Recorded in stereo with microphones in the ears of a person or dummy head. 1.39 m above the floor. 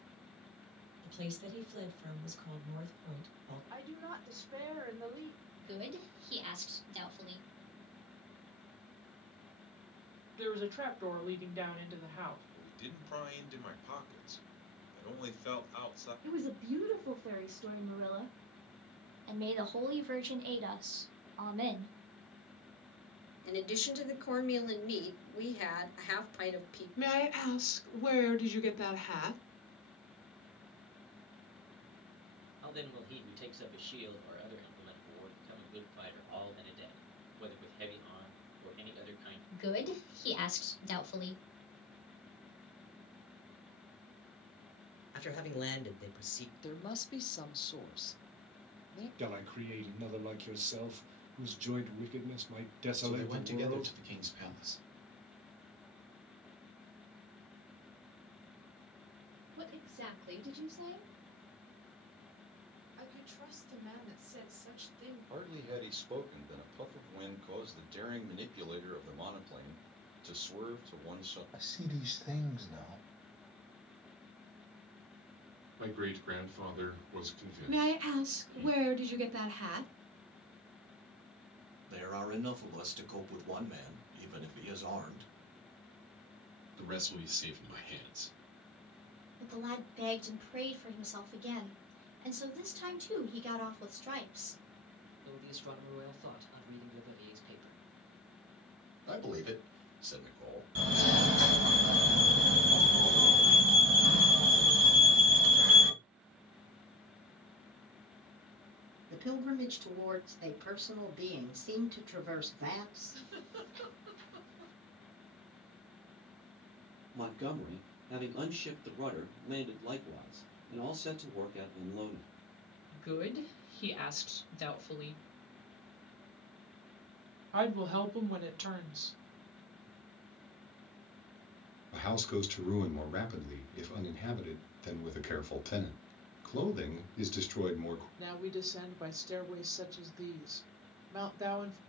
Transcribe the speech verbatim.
The place that he fled from was called North Point. I do not despair in the least. Good? He asked doubtfully. There was a trapdoor leading down into the house. It didn't pry into my pockets. It only fell outside. It was a beautiful fairy story, Marilla. And may the Holy Virgin aid us. Amen. In addition to the cornmeal and meat, we had a half pint of peach. May I ask, where did you get that hat? How then will he who takes up a shield or other implement of war become a good fighter all in a day, whether with heavy arm or any other kind? Good? He asked doubtfully. After having landed, they proceed. There must be some source. Shall I create another like yourself, whose joint wickedness might desolate the world? So they went together to the king's palace. What exactly did you say? I could trust the man that said such things. Hardly had he spoken than a puff of wind caused the daring manipulator of the monoplane to swerve to one side. I see these things now. My great-grandfather was convinced. May I ask, where did you get that hat? There are enough of us to cope with one man, even if he is armed. The rest will be safe in my hands. But the lad begged and prayed for himself again, and so this time too he got off with stripes. So the Astronomer Royal thought on reading Leverrier's paper. I believe it, said Nicole. The pilgrimage towards a personal being seemed to traverse vast. Montgomery, having unshipped the rudder, landed likewise, and all set to work at unloading. Good? He asked doubtfully. Hyde will help him when it turns. A house goes to ruin more rapidly if uninhabited than with a careful tenant. Clothing is destroyed more quickly. Now we descend by stairways such as these. Mount Bowen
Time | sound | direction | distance
1.0 | a woman speaking | 80° right | 2.0 m
3.7 | a woman speaking | 20° right (ahead or behind) | 0.6 m
5.6 | a woman speaking | 35° right (ahead or behind) | 1.2 m
10.4 | a woman speaking | 20° right (ahead or behind) | 1.1 m
12.5 | a man speaking | 85° left | 0.8 m
16.2 | a woman speaking | 70° right (ahead or behind) | 0.5 m
19.3 | a woman speaking | 60° right (ahead or behind) | 0.6 m
23.4 | a woman speaking | 70° left (ahead or behind) | 0.8 m
27.0 | a woman speaking | 75° left (ahead or behind) | 0.8 m
32.6 | a man speaking | 70° right (ahead or behind) | 1.9 m
39.5 | a woman speaking | 75° left (ahead or behind) | 0.9 m
45.1 | a man speaking | 65° left (ahead or behind) | 0.9 m
46.6 | a woman speaking | 25° left (ahead or behind) | 0.6 m
49.2 | a man speaking | 40° right (ahead or behind) | 0.8 m
53.0 | a man speaking | 45° right (ahead or behind) | 1.3 m
59.6 | a woman speaking | 65° right (ahead or behind) | 0.7 m
63.0 | a woman speaking | 80° right | 1.9 m
65.3 | a man speaking | 25° right (ahead or behind) | 0.7 m
71.5 | a man speaking | 15° right (ahead or behind) | 0.5 m
75.8 | a man speaking | 85° right | 1.3 m
77.7 | a woman speaking | 80° right | 0.7 m
81.9 | a man speaking | 80° right | 1.1 m
86.8 | a man speaking | 85° right | 1.7 m
89.4 | a woman speaking | 35° right (ahead or behind) | 1.1 m
95.2 | a man speaking | 80° right | 1.0 m
99.1 | a man speaking | 85° right | 1.7 m
100.8 | a fire alarm | 65° right (ahead or behind) | 2 m
109.1 | a woman speaking | 75° right (ahead or behind) | 1.2 m
112.9 | a giggle | 65° right (ahead or behind) | 0.7 m
117.1 | a man speaking | 35° right (ahead or behind) | 0.7 m
122.9 | a woman speaking | 50° left (ahead or behind) | 0.6 m
127.5 | a woman speaking | 75° right (ahead or behind) | 0.8 m
131.9 | a man speaking | 45° left (ahead or behind) | 0.9 m
138.2 | a woman speaking | 15° right (ahead or behind) | 0.6 m